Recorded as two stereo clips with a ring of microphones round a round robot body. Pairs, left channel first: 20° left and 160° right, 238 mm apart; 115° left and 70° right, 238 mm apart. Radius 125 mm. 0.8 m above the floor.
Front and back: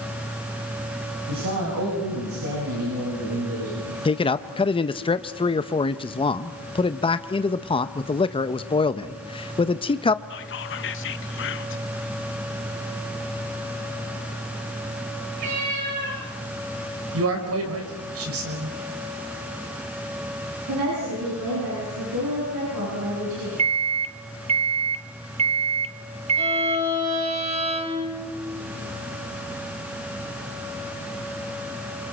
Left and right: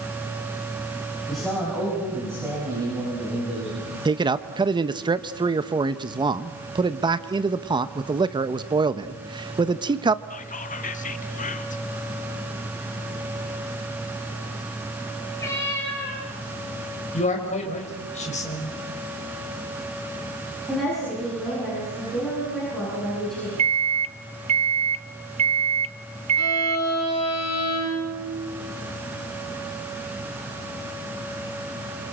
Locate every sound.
1.3 s a man speaking: 160° right, 8 m; by 4.0 s 130° right, 7.5 m
4.0 s a man speaking: 20° right, 0.9 m
10.3 s whispering: 55° left, 1.5 m
15.4 s a cat meowing: 170° right, 7 m
17.1 s a man speaking: 175° left, 5 m
20.7 s a woman speaking: 160° right, 9 m
23.6 s a microwave: 110° right, 0.8 m
26.4 s a violin: 140° left, 6.5 m